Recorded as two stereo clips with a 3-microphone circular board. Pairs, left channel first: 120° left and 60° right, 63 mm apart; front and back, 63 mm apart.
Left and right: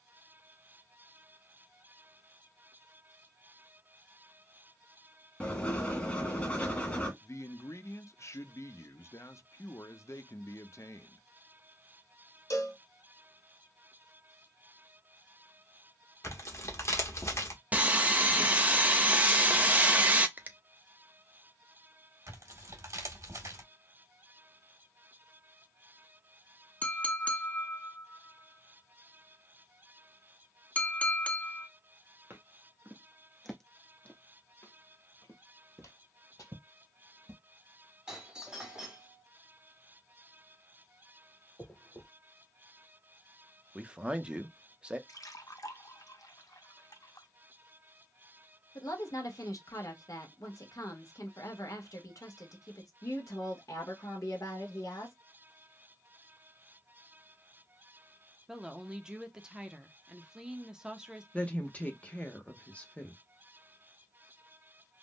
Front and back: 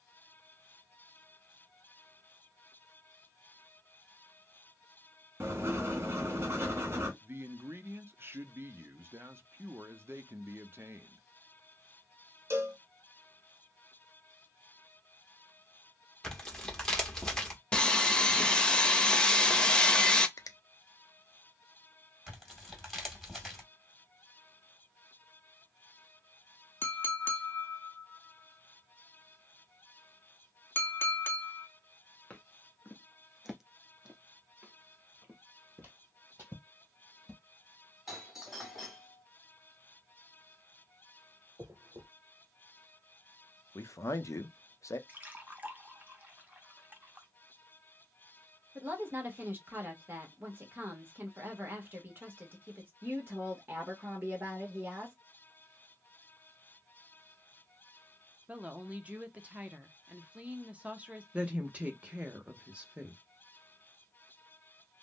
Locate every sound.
5.4 s writing: straight behind, 1.2 m
7.2 s a man speaking: 140° left, 0.5 m
12.5 s a cowbell: 135° left, 1.7 m
16.2 s tearing paper: 80° left, 1.0 m
17.7 s sawing: 50° right, 0.6 m
20.4 s a finger snap: straight ahead, 0.5 m
22.3 s tearing paper: 90° right, 1.6 m
26.8 s a clink: 50° left, 0.6 m
32.3 s footsteps: 55° right, 0.9 m; by 36.5 s 125° left, 1.8 m
35.8 s footsteps: 130° right, 0.9 m; by 37.4 s 105° right, 1.5 m
38.1 s a doorbell: 110° right, 1.2 m
41.6 s a dropped coin: 175° left, 0.8 m
43.8 s a man speaking: 10° left, 0.6 m
45.1 s a splash: 120° left, 0.6 m
48.8 s a woman speaking: 125° left, 1.2 m
53.0 s a woman speaking: 130° left, 1.1 m
58.5 s a woman speaking: 130° right, 0.6 m
61.3 s a woman speaking: 150° left, 0.7 m